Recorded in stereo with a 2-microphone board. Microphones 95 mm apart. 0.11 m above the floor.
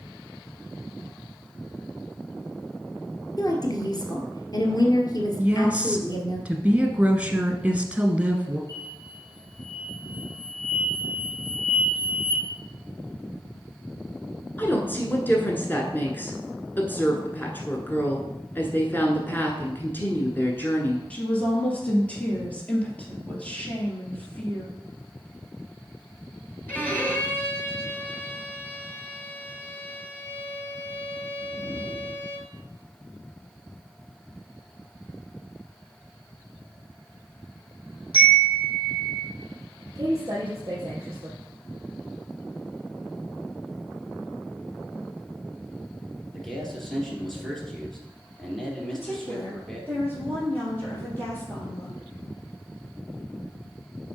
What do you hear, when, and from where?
3.4 s a woman speaking: 45° left (ahead or behind), 1.8 m
5.4 s a woman speaking: 15° right (ahead or behind), 1.2 m
8.7 s an explosion: 40° left (ahead or behind), 3.5 m
14.6 s a woman speaking: 20° left (ahead or behind), 1.2 m
21.1 s a woman speaking: 15° left (ahead or behind), 3 m
26.7 s a violin: 20° left (ahead or behind), 1.5 m
31.4 s a whoosh: 60° left (ahead or behind), 1.4 m
38.1 s a chime: 60° left (ahead or behind), 4.5 m
40.0 s a woman speaking: 40° right (ahead or behind), 3.5 m
46.3 s a man speaking: centre (ahead or behind), 2.5 m
48.8 s a woman speaking: 20° left (ahead or behind), 4.5 m